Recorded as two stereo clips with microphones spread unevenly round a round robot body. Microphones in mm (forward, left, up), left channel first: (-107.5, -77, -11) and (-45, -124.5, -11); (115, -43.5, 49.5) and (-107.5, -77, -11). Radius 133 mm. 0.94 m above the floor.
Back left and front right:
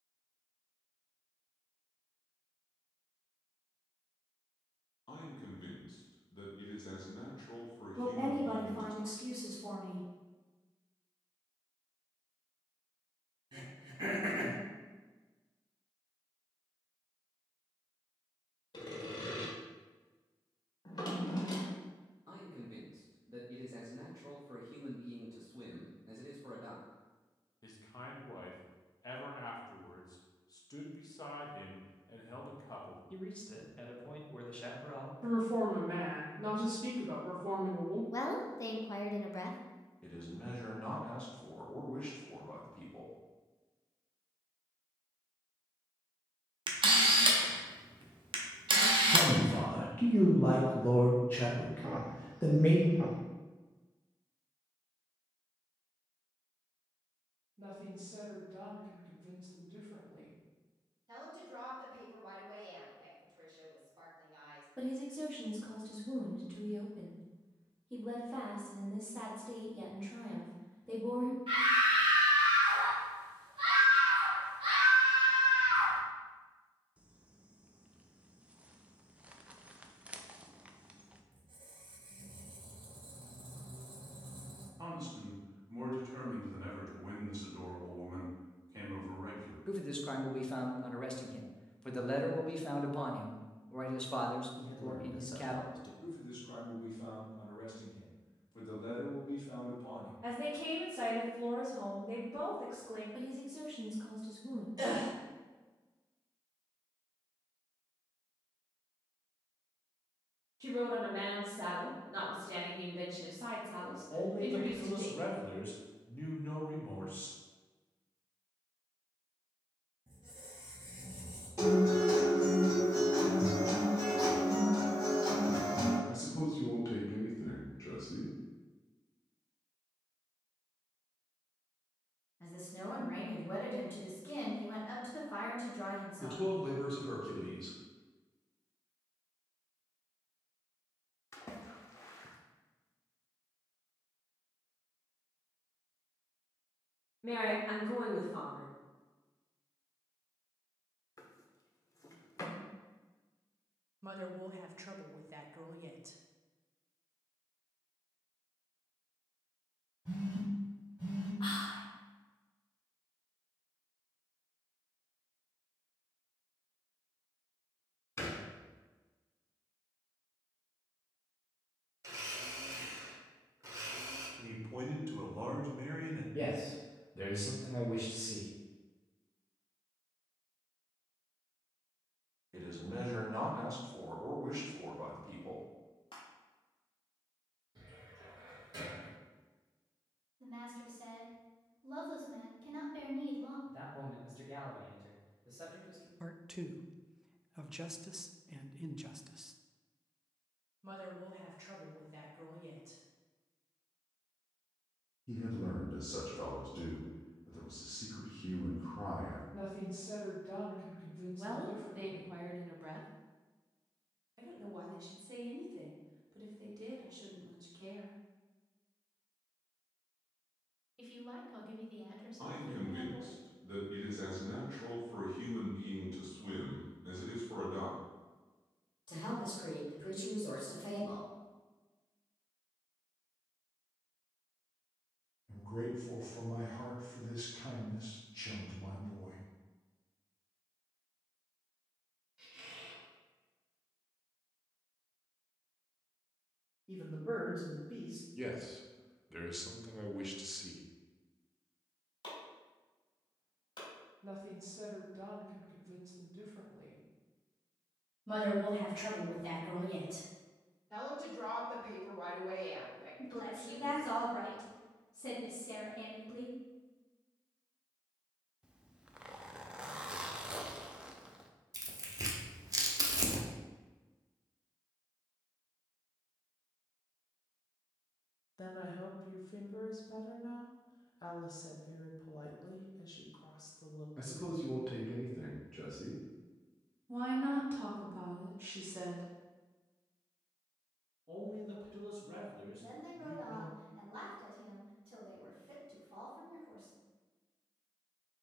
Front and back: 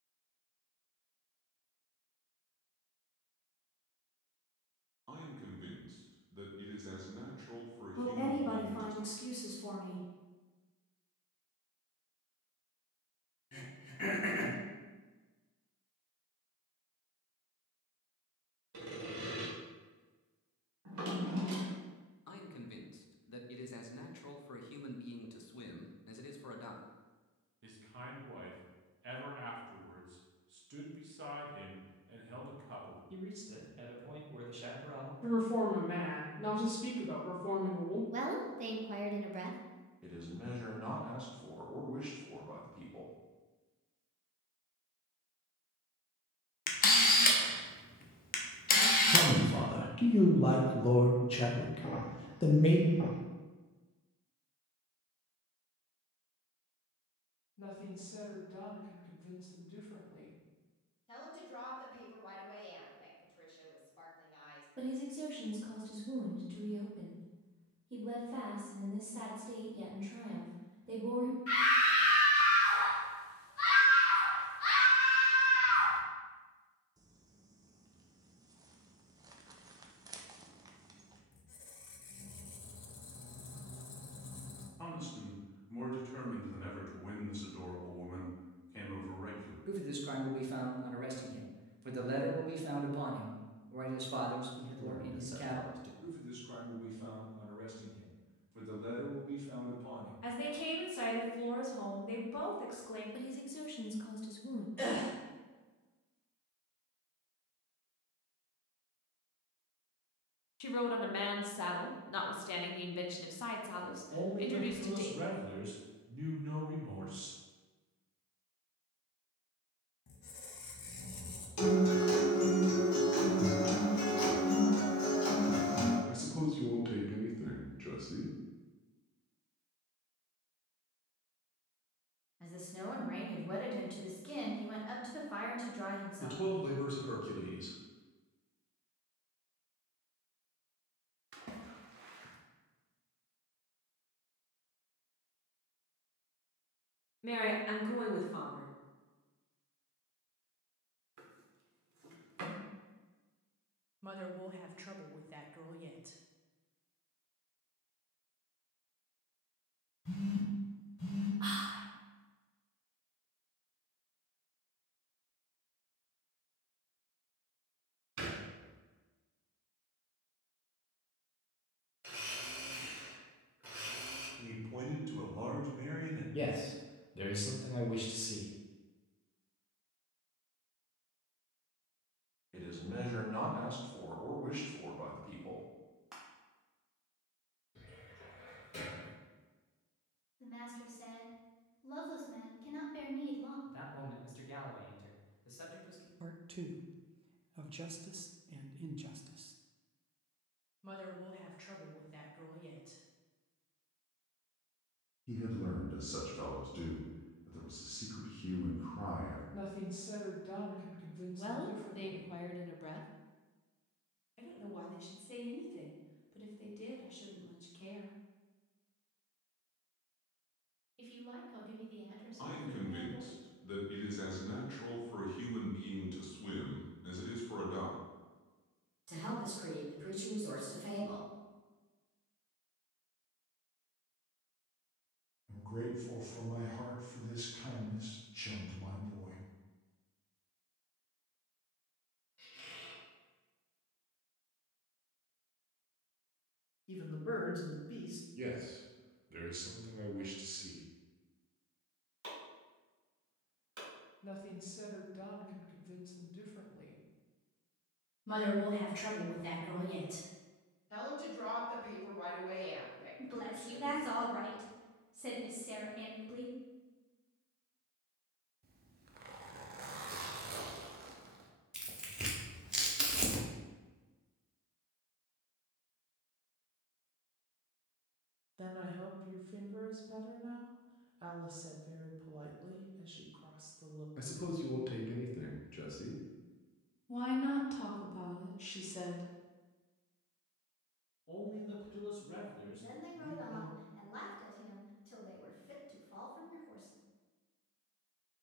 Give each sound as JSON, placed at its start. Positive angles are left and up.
{"t": 5.1, "sound": "a man speaking", "azimuth_deg": 125, "distance_m": 0.7}
{"t": 8.0, "sound": "a woman speaking", "azimuth_deg": 45, "distance_m": 1.2}
{"t": 13.5, "sound": "throat clearing", "azimuth_deg": -40, "distance_m": 1.9}
{"t": 18.7, "sound": "sawing", "azimuth_deg": 150, "distance_m": 1.3}
{"t": 20.9, "sound": "a drawer", "azimuth_deg": 160, "distance_m": 0.9}
{"t": 22.3, "sound": "a man speaking", "azimuth_deg": 35, "distance_m": 0.5}
{"t": 27.6, "sound": "a man speaking", "azimuth_deg": 175, "distance_m": 1.0}
{"t": 33.1, "sound": "a man speaking", "azimuth_deg": -150, "distance_m": 1.1}
{"t": 35.2, "sound": "a woman speaking", "azimuth_deg": -65, "distance_m": 1.0}
{"t": 38.1, "sound": "a woman speaking", "azimuth_deg": 170, "distance_m": 0.6}
{"t": 40.0, "sound": "a man speaking", "azimuth_deg": -175, "distance_m": 0.7}
{"t": 46.7, "sound": "a camera shutter", "azimuth_deg": -40, "distance_m": 0.7}
{"t": 49.1, "sound": "a man speaking", "azimuth_deg": 85, "distance_m": 0.5}
{"t": 51.8, "sound": "a crack", "azimuth_deg": -60, "distance_m": 1.0}
{"t": 57.6, "sound": "a woman speaking", "azimuth_deg": 10, "distance_m": 1.1}
{"t": 61.1, "sound": "a woman speaking", "azimuth_deg": -65, "distance_m": 1.9}
{"t": 64.8, "sound": "a woman speaking", "azimuth_deg": -120, "distance_m": 1.5}
{"t": 71.5, "sound": "a scream", "azimuth_deg": -20, "distance_m": 1.2}
{"t": 77.0, "sound": "crumpling", "azimuth_deg": -110, "distance_m": 0.5}
{"t": 81.3, "sound": "a squeak", "azimuth_deg": -35, "distance_m": 0.6}
{"t": 84.8, "sound": "a man speaking", "azimuth_deg": -75, "distance_m": 1.8}
{"t": 89.7, "sound": "a man speaking", "azimuth_deg": -140, "distance_m": 0.9}
{"t": 94.6, "sound": "a man speaking", "azimuth_deg": 145, "distance_m": 0.6}
{"t": 96.0, "sound": "a man speaking", "azimuth_deg": 155, "distance_m": 1.2}
{"t": 100.2, "sound": "a woman speaking", "azimuth_deg": 25, "distance_m": 1.2}
{"t": 103.1, "sound": "a woman speaking", "azimuth_deg": 45, "distance_m": 0.5}
{"t": 104.8, "sound": "a gasp", "azimuth_deg": -70, "distance_m": 1.8}
{"t": 110.6, "sound": "a woman speaking", "azimuth_deg": 20, "distance_m": 0.5}
{"t": 114.1, "sound": "a man speaking", "azimuth_deg": -150, "distance_m": 1.5}
{"t": 120.1, "sound": "a squeak", "azimuth_deg": 5, "distance_m": 0.7}
{"t": 121.6, "sound": "a guitar", "azimuth_deg": 35, "distance_m": 1.3}
{"t": 126.1, "sound": "a man speaking", "azimuth_deg": 110, "distance_m": 0.8}
{"t": 132.4, "sound": "a woman speaking", "azimuth_deg": 120, "distance_m": 0.9}
{"t": 136.2, "sound": "a man speaking", "azimuth_deg": 65, "distance_m": 0.9}
{"t": 141.3, "sound": "a splash", "azimuth_deg": 145, "distance_m": 0.6}
{"t": 147.2, "sound": "a woman speaking", "azimuth_deg": 75, "distance_m": 0.6}
{"t": 151.2, "sound": "a drawer", "azimuth_deg": 180, "distance_m": 0.8}
{"t": 154.0, "sound": "a woman speaking", "azimuth_deg": -95, "distance_m": 0.7}
{"t": 160.1, "sound": "a phone buzzing", "azimuth_deg": 40, "distance_m": 1.4}
{"t": 161.4, "sound": "whispering", "azimuth_deg": 120, "distance_m": 1.0}
{"t": 168.2, "sound": "a thud", "azimuth_deg": -175, "distance_m": 1.2}
{"t": 172.0, "sound": "a blender", "azimuth_deg": -85, "distance_m": 1.4}
{"t": 174.4, "sound": "a man speaking", "azimuth_deg": -95, "distance_m": 1.1}
{"t": 176.3, "sound": "a man speaking", "azimuth_deg": 85, "distance_m": 0.5}
{"t": 182.5, "sound": "a man speaking", "azimuth_deg": -80, "distance_m": 1.6}
{"t": 186.1, "sound": "crushing", "azimuth_deg": 100, "distance_m": 0.5}
{"t": 187.8, "sound": "a cupboard door", "azimuth_deg": -60, "distance_m": 1.9}
{"t": 190.4, "sound": "a woman speaking", "azimuth_deg": -40, "distance_m": 1.8}
{"t": 193.7, "sound": "a man speaking", "azimuth_deg": 35, "distance_m": 1.1}
{"t": 196.2, "sound": "a man speaking", "azimuth_deg": -120, "distance_m": 0.5}
{"t": 200.8, "sound": "a woman speaking", "azimuth_deg": -85, "distance_m": 1.2}
{"t": 205.3, "sound": "a man speaking", "azimuth_deg": 80, "distance_m": 0.7}
{"t": 209.5, "sound": "a woman speaking", "azimuth_deg": 90, "distance_m": 0.8}
{"t": 211.4, "sound": "a woman speaking", "azimuth_deg": -50, "distance_m": 0.5}
{"t": 214.4, "sound": "a woman speaking", "azimuth_deg": -60, "distance_m": 1.3}
{"t": 221.0, "sound": "a woman speaking", "azimuth_deg": -120, "distance_m": 1.8}
{"t": 222.4, "sound": "a man speaking", "azimuth_deg": 15, "distance_m": 1.2}
{"t": 229.1, "sound": "a woman speaking", "azimuth_deg": 155, "distance_m": 1.8}
{"t": 235.5, "sound": "a man speaking", "azimuth_deg": 95, "distance_m": 1.2}
{"t": 242.4, "sound": "a squeak", "azimuth_deg": 25, "distance_m": 0.8}
{"t": 246.9, "sound": "a man speaking", "azimuth_deg": 45, "distance_m": 0.8}
{"t": 248.4, "sound": "a man speaking", "azimuth_deg": -125, "distance_m": 1.1}
{"t": 252.2, "sound": "chopping", "azimuth_deg": 140, "distance_m": 1.5}
{"t": 254.2, "sound": "a woman speaking", "azimuth_deg": -45, "distance_m": 0.9}
{"t": 258.3, "sound": "a woman speaking", "azimuth_deg": 65, "distance_m": 1.4}
{"t": 260.9, "sound": "a woman speaking", "azimuth_deg": 55, "distance_m": 1.8}
{"t": 263.2, "sound": "a woman speaking", "azimuth_deg": 115, "distance_m": 0.7}
{"t": 268.6, "sound": "a zipper", "azimuth_deg": -115, "distance_m": 0.7}
{"t": 271.7, "sound": "tearing paper", "azimuth_deg": -80, "distance_m": 0.8}
{"t": 278.6, "sound": "a woman speaking", "azimuth_deg": 140, "distance_m": 0.7}
{"t": 284.2, "sound": "a man speaking", "azimuth_deg": 60, "distance_m": 0.7}
{"t": 287.1, "sound": "a woman speaking", "azimuth_deg": -50, "distance_m": 0.9}
{"t": 291.3, "sound": "a man speaking", "azimuth_deg": -35, "distance_m": 1.6}
{"t": 292.7, "sound": "a woman speaking", "azimuth_deg": -25, "distance_m": 2.0}